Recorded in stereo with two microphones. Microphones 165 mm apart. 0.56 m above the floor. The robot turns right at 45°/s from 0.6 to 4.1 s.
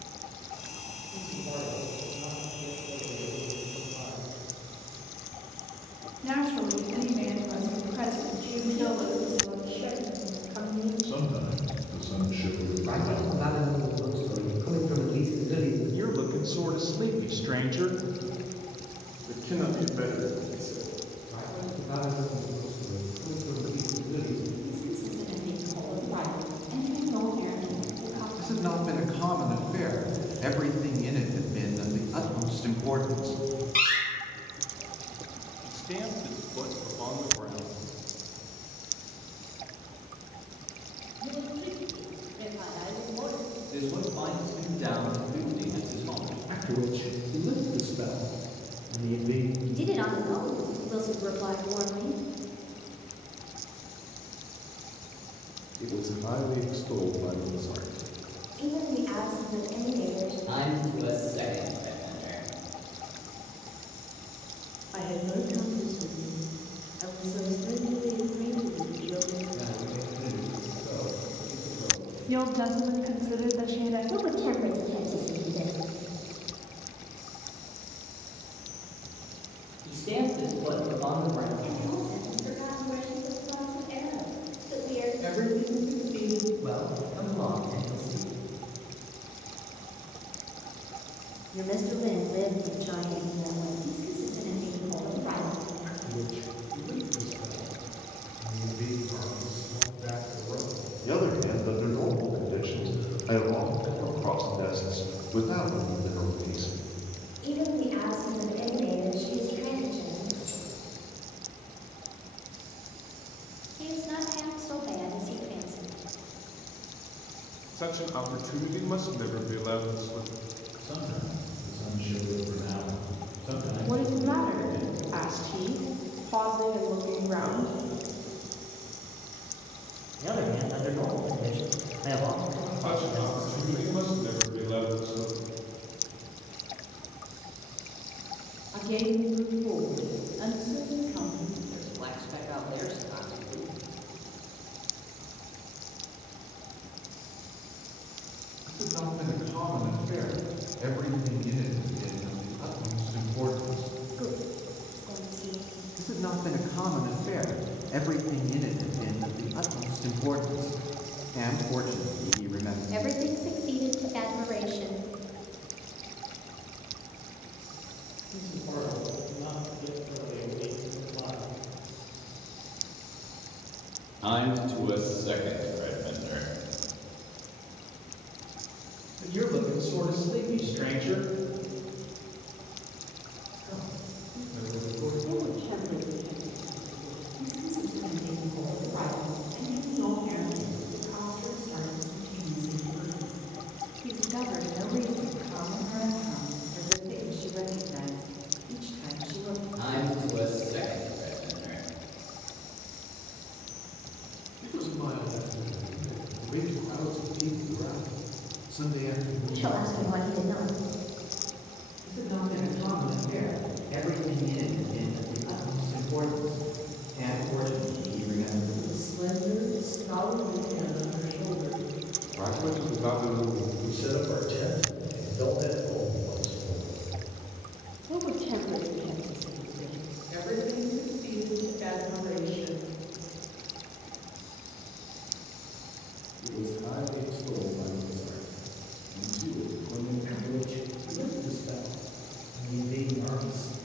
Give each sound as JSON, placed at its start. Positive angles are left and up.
{"t": 1.1, "sound": "a man speaking", "azimuth_deg": -165, "distance_m": 1.7}
{"t": 6.2, "sound": "a woman speaking", "side_deg": -5, "distance_m": 1.3}
{"t": 8.4, "sound": "a woman speaking", "side_deg": -30, "distance_m": 1.3}
{"t": 11.0, "sound": "a man speaking", "side_deg": 25, "distance_m": 0.9}
{"t": 12.9, "sound": "a man speaking", "side_deg": -35, "distance_m": 2.0}
{"t": 15.8, "sound": "a man speaking", "side_deg": -25, "distance_m": 0.6}
{"t": 19.3, "sound": "a man speaking", "side_deg": -15, "distance_m": 1.2}
{"t": 21.3, "sound": "a man speaking", "side_deg": 35, "distance_m": 1.7}
{"t": 24.6, "sound": "a woman speaking", "side_deg": -40, "distance_m": 1.4}
{"t": 28.4, "sound": "a man speaking", "side_deg": 0, "distance_m": 1.1}
{"t": 33.8, "sound": "a door slam", "side_deg": 60, "distance_m": 1.6}
{"t": 35.6, "sound": "a man speaking", "side_deg": 0, "distance_m": 0.7}
{"t": 41.2, "sound": "a woman speaking", "side_deg": -25, "distance_m": 1.0}
{"t": 43.7, "sound": "a man speaking", "side_deg": -15, "distance_m": 1.5}
{"t": 46.5, "sound": "a man speaking", "side_deg": -35, "distance_m": 0.8}
{"t": 49.6, "sound": "a woman speaking", "side_deg": 0, "distance_m": 1.2}
{"t": 55.8, "sound": "a man speaking", "side_deg": 25, "distance_m": 0.7}
{"t": 58.6, "sound": "a woman speaking", "side_deg": -10, "distance_m": 2.0}
{"t": 60.5, "sound": "a man speaking", "side_deg": -45, "distance_m": 2.0}
{"t": 64.9, "sound": "a woman speaking", "side_deg": 5, "distance_m": 1.2}
{"t": 69.5, "sound": "a man speaking", "side_deg": 70, "distance_m": 1.8}
{"t": 72.3, "sound": "a woman speaking", "side_deg": -20, "distance_m": 0.7}
{"t": 74.1, "sound": "a woman speaking", "side_deg": -25, "distance_m": 0.9}
{"t": 79.8, "sound": "a man speaking", "side_deg": -40, "distance_m": 1.4}
{"t": 81.6, "sound": "a woman speaking", "side_deg": 45, "distance_m": 2.0}
{"t": 85.2, "sound": "a woman speaking", "side_deg": 45, "distance_m": 2.5}
{"t": 86.6, "sound": "a man speaking", "side_deg": -15, "distance_m": 2.0}
{"t": 91.5, "sound": "a woman speaking", "side_deg": 15, "distance_m": 0.8}
{"t": 93.8, "sound": "a woman speaking", "side_deg": -50, "distance_m": 1.6}
{"t": 95.8, "sound": "a man speaking", "side_deg": -5, "distance_m": 1.7}
{"t": 101.0, "sound": "a man speaking", "side_deg": 30, "distance_m": 1.1}
{"t": 107.4, "sound": "a woman speaking", "side_deg": 55, "distance_m": 2.5}
{"t": 110.4, "sound": "keys jangling", "side_deg": 0, "distance_m": 1.4}
{"t": 113.8, "sound": "a woman speaking", "side_deg": 0, "distance_m": 1.2}
{"t": 117.8, "sound": "a man speaking", "side_deg": 20, "distance_m": 0.6}
{"t": 120.8, "sound": "a man speaking", "side_deg": -15, "distance_m": 1.5}
{"t": 123.9, "sound": "a woman speaking", "side_deg": -20, "distance_m": 0.7}
{"t": 130.2, "sound": "a man speaking", "side_deg": -20, "distance_m": 0.8}
{"t": 132.8, "sound": "a man speaking", "side_deg": -40, "distance_m": 1.2}
{"t": 138.7, "sound": "a woman speaking", "side_deg": -25, "distance_m": 1.1}
{"t": 141.7, "sound": "a man speaking", "side_deg": -30, "distance_m": 1.0}
{"t": 148.7, "sound": "a man speaking", "side_deg": -15, "distance_m": 1.8}
{"t": 154.2, "sound": "a woman speaking", "side_deg": -25, "distance_m": 0.7}
{"t": 156.0, "sound": "a man speaking", "side_deg": 20, "distance_m": 0.6}
{"t": 162.9, "sound": "a woman speaking", "side_deg": 0, "distance_m": 0.8}
{"t": 168.3, "sound": "a man speaking", "side_deg": 55, "distance_m": 1.0}
{"t": 174.2, "sound": "a man speaking", "side_deg": -35, "distance_m": 0.9}
{"t": 179.2, "sound": "a man speaking", "side_deg": -35, "distance_m": 1.8}
{"t": 183.6, "sound": "a man speaking", "side_deg": -55, "distance_m": 1.4}
{"t": 185.2, "sound": "a woman speaking", "side_deg": -40, "distance_m": 1.0}
{"t": 187.4, "sound": "a woman speaking", "side_deg": -50, "distance_m": 1.9}
{"t": 194.0, "sound": "a woman speaking", "side_deg": -5, "distance_m": 0.8}
{"t": 199.8, "sound": "a man speaking", "side_deg": -50, "distance_m": 2.0}
{"t": 204.6, "sound": "a man speaking", "side_deg": 30, "distance_m": 1.0}
{"t": 209.5, "sound": "a woman speaking", "side_deg": -25, "distance_m": 1.1}
{"t": 212.1, "sound": "a man speaking", "side_deg": 50, "distance_m": 1.7}
{"t": 218.8, "sound": "a woman speaking", "side_deg": 20, "distance_m": 2.5}
{"t": 222.4, "sound": "a man speaking", "side_deg": -5, "distance_m": 1.0}
{"t": 223.9, "sound": "a man speaking", "side_deg": 35, "distance_m": 2.0}
{"t": 228.1, "sound": "a woman speaking", "side_deg": -40, "distance_m": 0.7}
{"t": 230.3, "sound": "a woman speaking", "side_deg": -70, "distance_m": 1.9}
{"t": 236.4, "sound": "a man speaking", "side_deg": 30, "distance_m": 1.4}
{"t": 240.2, "sound": "a man speaking", "side_deg": 60, "distance_m": 2.5}